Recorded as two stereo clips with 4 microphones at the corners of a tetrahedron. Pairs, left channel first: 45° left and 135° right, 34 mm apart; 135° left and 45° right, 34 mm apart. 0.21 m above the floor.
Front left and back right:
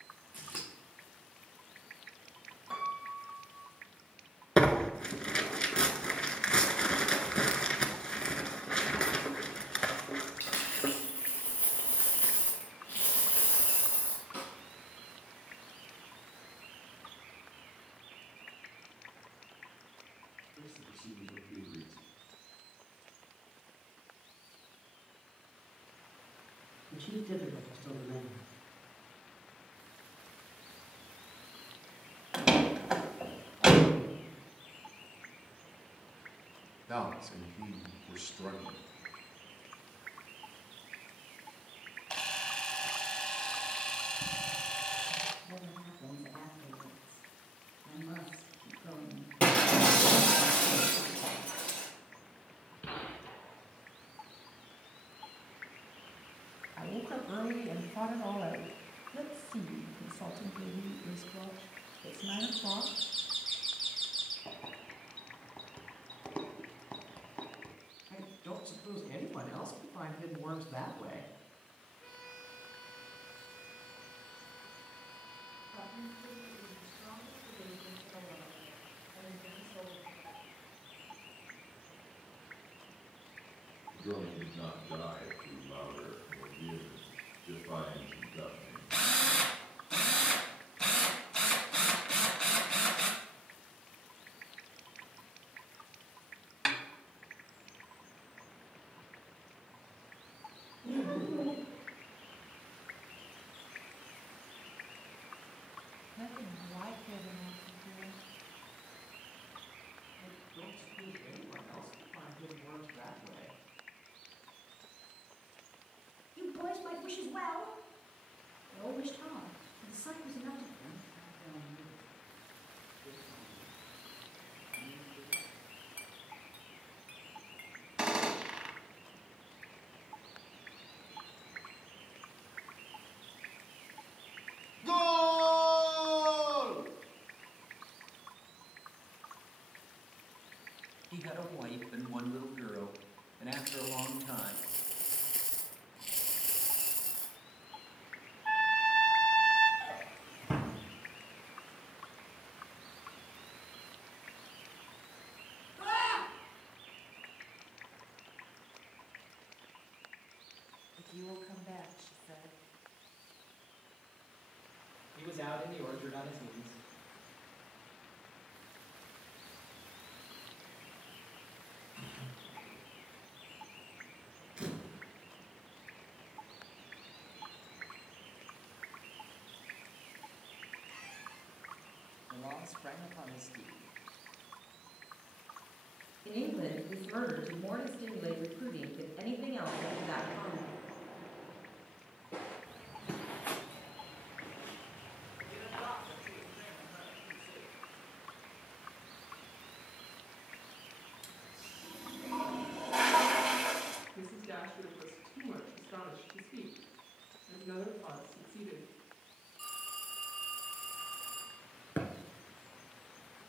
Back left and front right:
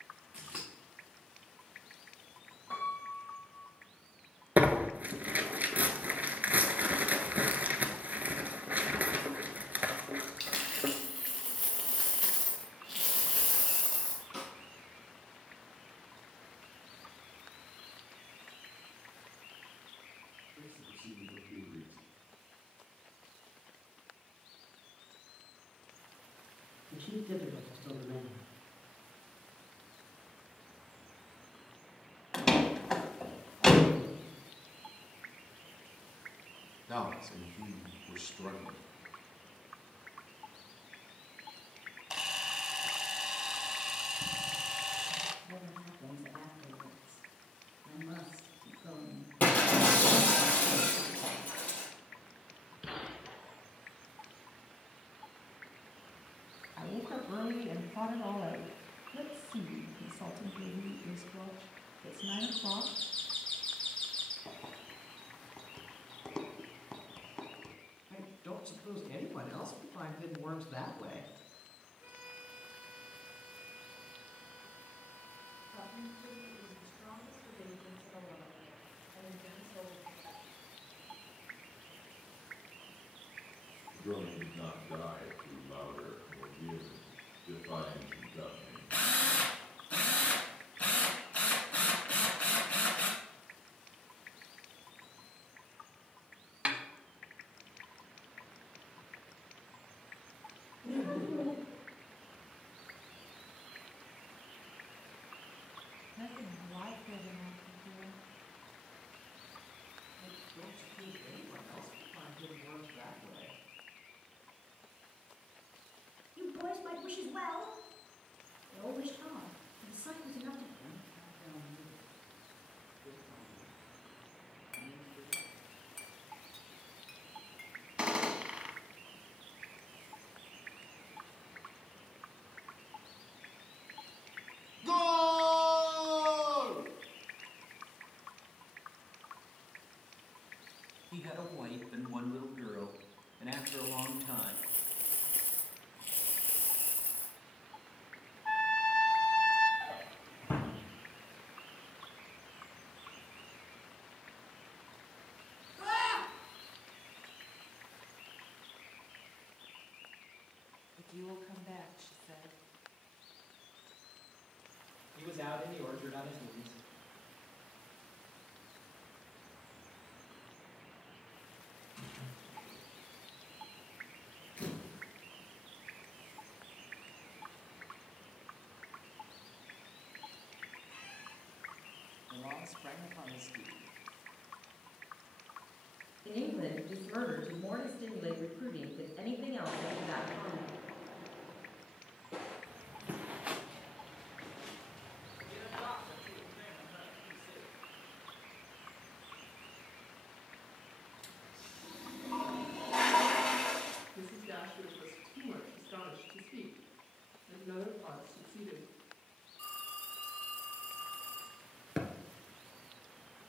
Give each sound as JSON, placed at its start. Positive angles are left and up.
{"t": 0.3, "sound": "scissors", "azimuth_deg": 25, "distance_m": 3.0}
{"t": 2.7, "sound": "a piano", "azimuth_deg": 150, "distance_m": 1.9}
{"t": 4.6, "sound": "tearing paper", "azimuth_deg": -15, "distance_m": 0.8}
{"t": 10.4, "sound": "a dropped coin", "azimuth_deg": 50, "distance_m": 1.7}
{"t": 14.3, "sound": "a snare drum", "azimuth_deg": 55, "distance_m": 4.0}
{"t": 20.6, "sound": "a man speaking", "azimuth_deg": -5, "distance_m": 3.5}
{"t": 26.9, "sound": "a man speaking", "azimuth_deg": -10, "distance_m": 2.5}
{"t": 32.3, "sound": "a door slam", "azimuth_deg": -175, "distance_m": 0.9}
{"t": 36.9, "sound": "a man speaking", "azimuth_deg": 150, "distance_m": 1.4}
{"t": 42.1, "sound": "a camera shutter", "azimuth_deg": 10, "distance_m": 0.6}
{"t": 45.4, "sound": "a woman speaking", "azimuth_deg": 15, "distance_m": 2.5}
{"t": 49.4, "sound": "breaking glass", "azimuth_deg": 95, "distance_m": 3.0}
{"t": 52.8, "sound": "a gunshot", "azimuth_deg": 35, "distance_m": 1.3}
{"t": 56.8, "sound": "a woman speaking", "azimuth_deg": 0, "distance_m": 1.0}
{"t": 62.2, "sound": "a doorbell", "azimuth_deg": 140, "distance_m": 2.0}
{"t": 64.5, "sound": "keys jangling", "azimuth_deg": 70, "distance_m": 0.9}
{"t": 68.1, "sound": "a man speaking", "azimuth_deg": 90, "distance_m": 1.9}
{"t": 72.0, "sound": "a violin", "azimuth_deg": -30, "distance_m": 3.5}
{"t": 75.7, "sound": "a woman speaking", "azimuth_deg": 100, "distance_m": 3.0}
{"t": 80.2, "sound": "a pop", "azimuth_deg": -10, "distance_m": 2.5}
{"t": 83.9, "sound": "a man speaking", "azimuth_deg": 115, "distance_m": 4.0}
{"t": 88.9, "sound": "a drill", "azimuth_deg": 110, "distance_m": 2.0}
{"t": 96.7, "sound": "a snare drum", "azimuth_deg": -30, "distance_m": 1.0}
{"t": 100.8, "sound": "laughter", "azimuth_deg": 30, "distance_m": 2.5}
{"t": 106.2, "sound": "a woman speaking", "azimuth_deg": -10, "distance_m": 1.1}
{"t": 110.2, "sound": "a man speaking", "azimuth_deg": 80, "distance_m": 2.5}
{"t": 116.4, "sound": "a woman speaking", "azimuth_deg": 0, "distance_m": 2.5}
{"t": 120.8, "sound": "a man speaking", "azimuth_deg": 90, "distance_m": 3.5}
{"t": 124.7, "sound": "a clink", "azimuth_deg": -135, "distance_m": 1.5}
{"t": 128.0, "sound": "a gunshot", "azimuth_deg": -80, "distance_m": 0.8}
{"t": 134.8, "sound": "a shout", "azimuth_deg": 20, "distance_m": 1.3}
{"t": 141.1, "sound": "a man speaking", "azimuth_deg": -50, "distance_m": 0.9}
{"t": 143.5, "sound": "a dropped coin", "azimuth_deg": 125, "distance_m": 0.8}
{"t": 148.4, "sound": "a trumpet", "azimuth_deg": 90, "distance_m": 1.6}
{"t": 149.8, "sound": "a drawer", "azimuth_deg": 130, "distance_m": 1.5}
{"t": 155.8, "sound": "a scream", "azimuth_deg": 40, "distance_m": 2.5}
{"t": 161.0, "sound": "a woman speaking", "azimuth_deg": 80, "distance_m": 1.1}
{"t": 165.2, "sound": "a man speaking", "azimuth_deg": 20, "distance_m": 4.0}
{"t": 172.0, "sound": "a splash", "azimuth_deg": -150, "distance_m": 2.0}
{"t": 174.6, "sound": "a camera shutter", "azimuth_deg": 165, "distance_m": 1.1}
{"t": 180.9, "sound": "a squeak", "azimuth_deg": 100, "distance_m": 1.1}
{"t": 182.3, "sound": "a man speaking", "azimuth_deg": -90, "distance_m": 1.0}
{"t": 186.2, "sound": "a woman speaking", "azimuth_deg": 90, "distance_m": 2.5}
{"t": 189.7, "sound": "an explosion", "azimuth_deg": 30, "distance_m": 3.5}
{"t": 192.7, "sound": "footsteps", "azimuth_deg": -40, "distance_m": 1.0}
{"t": 195.5, "sound": "a woman speaking", "azimuth_deg": 75, "distance_m": 2.5}
{"t": 201.2, "sound": "a toilet flushing", "azimuth_deg": 155, "distance_m": 1.2}
{"t": 204.2, "sound": "a woman speaking", "azimuth_deg": 15, "distance_m": 3.0}
{"t": 209.6, "sound": "a phone ringing", "azimuth_deg": 130, "distance_m": 2.5}
{"t": 212.0, "sound": "a thud", "azimuth_deg": 40, "distance_m": 1.3}